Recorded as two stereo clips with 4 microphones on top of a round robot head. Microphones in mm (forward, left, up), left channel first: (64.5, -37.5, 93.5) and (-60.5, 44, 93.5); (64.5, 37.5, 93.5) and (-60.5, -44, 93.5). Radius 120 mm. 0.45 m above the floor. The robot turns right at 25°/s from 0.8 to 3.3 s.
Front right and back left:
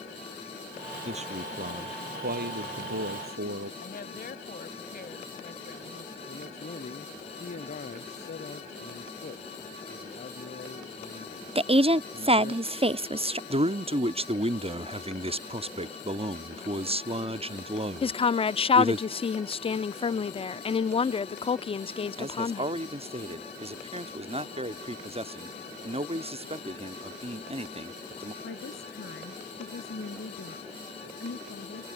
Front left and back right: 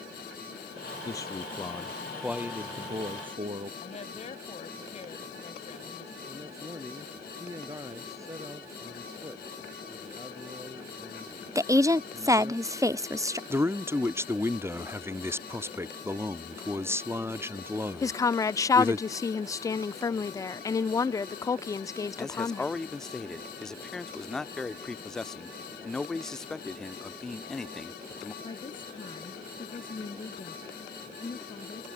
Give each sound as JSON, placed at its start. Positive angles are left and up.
{"t": 1.1, "sound": "a man speaking", "azimuth_deg": 100}
{"t": 3.8, "sound": "a woman speaking", "azimuth_deg": -10}
{"t": 6.3, "sound": "a man speaking", "azimuth_deg": -75}
{"t": 11.6, "sound": "a woman speaking", "azimuth_deg": 155}
{"t": 13.5, "sound": "a man speaking", "azimuth_deg": 150}
{"t": 18.0, "sound": "a woman speaking", "azimuth_deg": -25}
{"t": 22.2, "sound": "a man speaking", "azimuth_deg": 120}
{"t": 28.4, "sound": "a woman speaking", "azimuth_deg": -25}